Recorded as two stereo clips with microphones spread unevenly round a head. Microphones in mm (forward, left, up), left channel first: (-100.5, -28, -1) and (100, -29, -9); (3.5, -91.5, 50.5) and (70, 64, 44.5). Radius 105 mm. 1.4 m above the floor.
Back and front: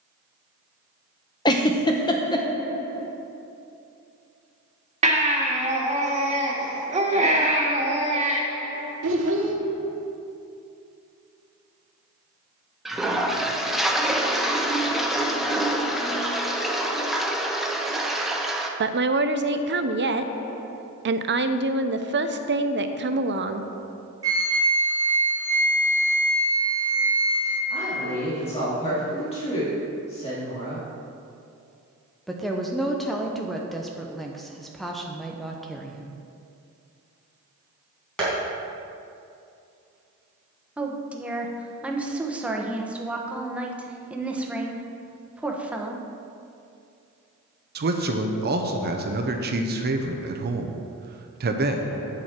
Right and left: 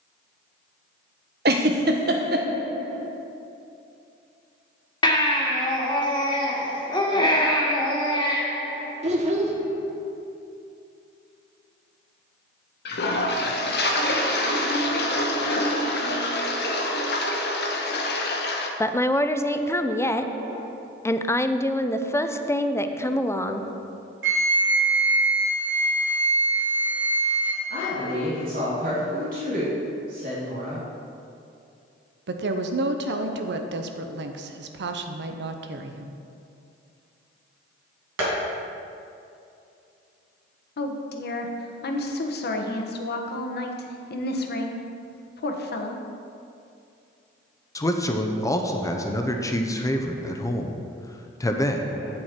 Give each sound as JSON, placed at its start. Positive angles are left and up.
{"t": 1.4, "sound": "a giggle", "azimuth_deg": 110, "distance_m": 0.6}
{"t": 5.0, "sound": "a baby crying", "azimuth_deg": -55, "distance_m": 1.6}
{"t": 9.0, "sound": "a child speaking", "azimuth_deg": 20, "distance_m": 1.6}
{"t": 12.8, "sound": "a toilet flushing", "azimuth_deg": -90, "distance_m": 0.9}
{"t": 18.8, "sound": "a woman speaking", "azimuth_deg": -35, "distance_m": 0.6}
{"t": 24.2, "sound": "a flute", "azimuth_deg": 75, "distance_m": 1.1}
{"t": 27.7, "sound": "a woman speaking", "azimuth_deg": 115, "distance_m": 2.0}
{"t": 32.3, "sound": "a woman speaking", "azimuth_deg": 90, "distance_m": 0.7}
{"t": 38.2, "sound": "tapping", "azimuth_deg": 95, "distance_m": 3.5}
{"t": 40.8, "sound": "a woman speaking", "azimuth_deg": -85, "distance_m": 1.1}
{"t": 47.8, "sound": "a man speaking", "azimuth_deg": -40, "distance_m": 0.7}